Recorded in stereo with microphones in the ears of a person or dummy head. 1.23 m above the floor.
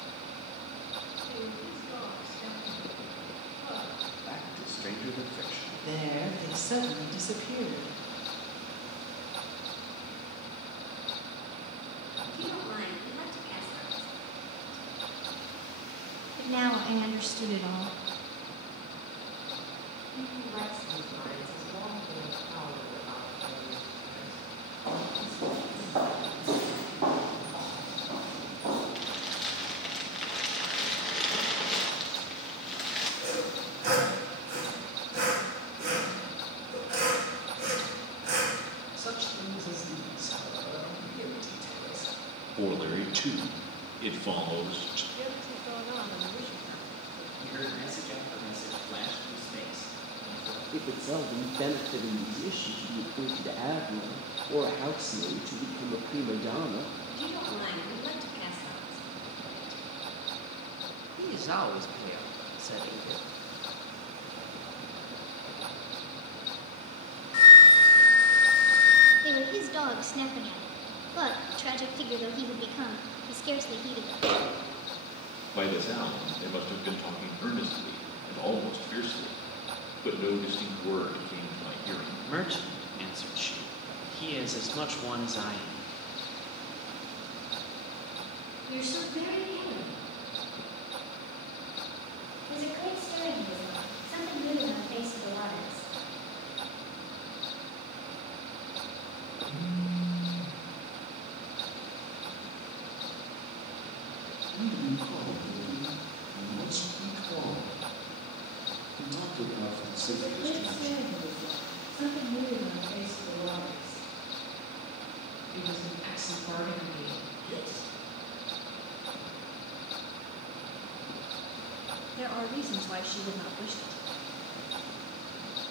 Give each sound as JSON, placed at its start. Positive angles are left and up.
{"t": 1.3, "sound": "a woman speaking", "side_deg": -75, "distance_m": 4.5}
{"t": 4.3, "sound": "a man speaking", "side_deg": 10, "distance_m": 0.9}
{"t": 5.8, "sound": "a woman speaking", "side_deg": -85, "distance_m": 1.6}
{"t": 12.3, "sound": "a woman speaking", "side_deg": -60, "distance_m": 3.0}
{"t": 16.4, "sound": "a woman speaking", "side_deg": -70, "distance_m": 0.8}
{"t": 20.1, "sound": "a woman speaking", "side_deg": -50, "distance_m": 4.0}
{"t": 24.9, "sound": "footsteps", "side_deg": -70, "distance_m": 4.0}
{"t": 28.9, "sound": "crumpling", "side_deg": 5, "distance_m": 1.2}
{"t": 33.2, "sound": "sawing", "side_deg": -55, "distance_m": 3.5}
{"t": 39.0, "sound": "a man speaking", "side_deg": -50, "distance_m": 3.5}
{"t": 42.6, "sound": "a man speaking", "side_deg": -25, "distance_m": 1.0}
{"t": 45.1, "sound": "a woman speaking", "side_deg": -50, "distance_m": 0.6}
{"t": 47.4, "sound": "a man speaking", "side_deg": 0, "distance_m": 3.0}
{"t": 50.7, "sound": "a woman speaking", "side_deg": -20, "distance_m": 0.6}
{"t": 57.1, "sound": "a woman speaking", "side_deg": 35, "distance_m": 2.0}
{"t": 61.2, "sound": "a woman speaking", "side_deg": -80, "distance_m": 0.8}
{"t": 67.3, "sound": "a flute", "side_deg": 85, "distance_m": 0.6}
{"t": 69.2, "sound": "a woman speaking", "side_deg": -20, "distance_m": 0.7}
{"t": 74.2, "sound": "knocking", "side_deg": -25, "distance_m": 0.6}
{"t": 75.5, "sound": "a man speaking", "side_deg": 15, "distance_m": 1.7}
{"t": 82.3, "sound": "a man speaking", "side_deg": 5, "distance_m": 1.2}
{"t": 88.7, "sound": "a woman speaking", "side_deg": -70, "distance_m": 1.9}
{"t": 92.5, "sound": "a woman speaking", "side_deg": -75, "distance_m": 4.5}
{"t": 99.5, "sound": "a phone buzzing", "side_deg": -85, "distance_m": 3.5}
{"t": 104.5, "sound": "a man speaking", "side_deg": -80, "distance_m": 2.0}
{"t": 110.1, "sound": "a woman speaking", "side_deg": -70, "distance_m": 2.5}
{"t": 115.5, "sound": "a woman speaking", "side_deg": -40, "distance_m": 2.5}
{"t": 117.4, "sound": "a man speaking", "side_deg": -5, "distance_m": 2.0}
{"t": 122.2, "sound": "a woman speaking", "side_deg": -5, "distance_m": 0.7}